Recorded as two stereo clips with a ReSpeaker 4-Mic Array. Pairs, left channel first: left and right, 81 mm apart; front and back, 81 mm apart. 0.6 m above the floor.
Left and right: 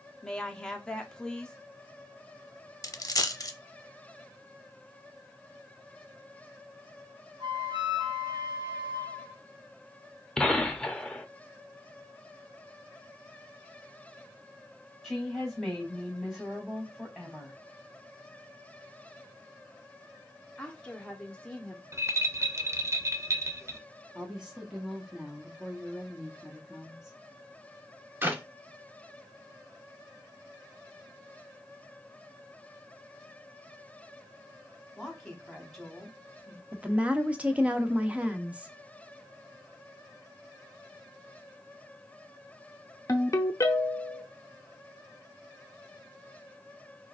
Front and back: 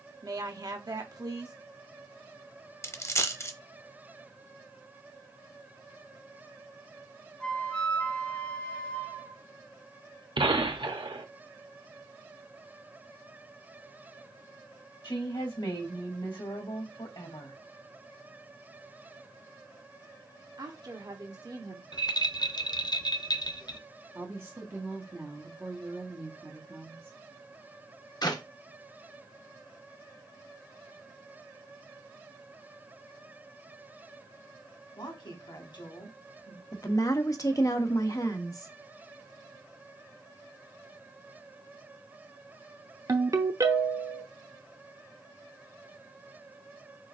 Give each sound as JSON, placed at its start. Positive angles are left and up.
{"t": 0.2, "sound": "a woman speaking", "azimuth_deg": 170, "distance_m": 1.0}
{"t": 2.8, "sound": "a dropped coin", "azimuth_deg": 50, "distance_m": 0.6}
{"t": 7.4, "sound": "a flute", "azimuth_deg": -75, "distance_m": 1.2}
{"t": 10.4, "sound": "a gunshot", "azimuth_deg": 170, "distance_m": 0.8}
{"t": 15.0, "sound": "a woman speaking", "azimuth_deg": 0, "distance_m": 2.5}
{"t": 20.6, "sound": "a woman speaking", "azimuth_deg": 165, "distance_m": 1.3}
{"t": 21.9, "sound": "a rattle", "azimuth_deg": -35, "distance_m": 0.5}
{"t": 24.1, "sound": "a woman speaking", "azimuth_deg": -165, "distance_m": 1.2}
{"t": 28.2, "sound": "a clap", "azimuth_deg": -25, "distance_m": 1.0}
{"t": 35.0, "sound": "a woman speaking", "azimuth_deg": 5, "distance_m": 2.5}
{"t": 36.7, "sound": "a woman speaking", "azimuth_deg": -20, "distance_m": 0.9}
{"t": 43.1, "sound": "a ringtone", "azimuth_deg": 135, "distance_m": 0.8}